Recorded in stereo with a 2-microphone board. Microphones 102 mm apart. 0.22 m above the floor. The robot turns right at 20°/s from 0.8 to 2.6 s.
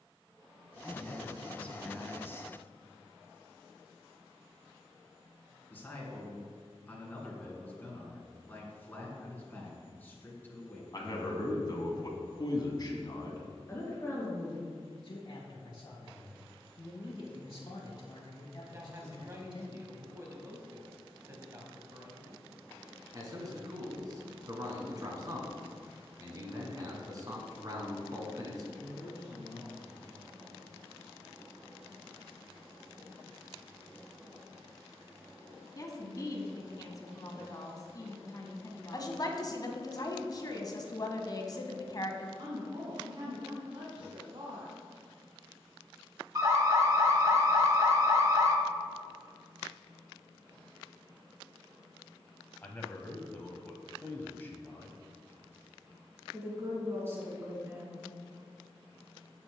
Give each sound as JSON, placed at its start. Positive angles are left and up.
{"t": 0.8, "sound": "a man speaking", "azimuth_deg": 5, "distance_m": 1.2}
{"t": 5.7, "sound": "a man speaking", "side_deg": 20, "distance_m": 2.5}
{"t": 10.9, "sound": "a man speaking", "side_deg": 40, "distance_m": 1.9}
{"t": 13.7, "sound": "a woman speaking", "side_deg": 30, "distance_m": 4.0}
{"t": 15.0, "sound": "a man speaking", "side_deg": 45, "distance_m": 1.4}
{"t": 18.7, "sound": "a man speaking", "side_deg": -30, "distance_m": 1.3}
{"t": 23.1, "sound": "a man speaking", "side_deg": -35, "distance_m": 2.0}
{"t": 28.8, "sound": "a man speaking", "side_deg": 45, "distance_m": 2.5}
{"t": 35.8, "sound": "a woman speaking", "side_deg": 35, "distance_m": 1.7}
{"t": 38.9, "sound": "a woman speaking", "side_deg": 40, "distance_m": 1.3}
{"t": 42.4, "sound": "a woman speaking", "side_deg": -45, "distance_m": 1.8}
{"t": 46.4, "sound": "an alarm", "side_deg": -30, "distance_m": 1.1}
{"t": 52.6, "sound": "a man speaking", "side_deg": 20, "distance_m": 1.0}
{"t": 56.3, "sound": "a woman speaking", "side_deg": -25, "distance_m": 3.0}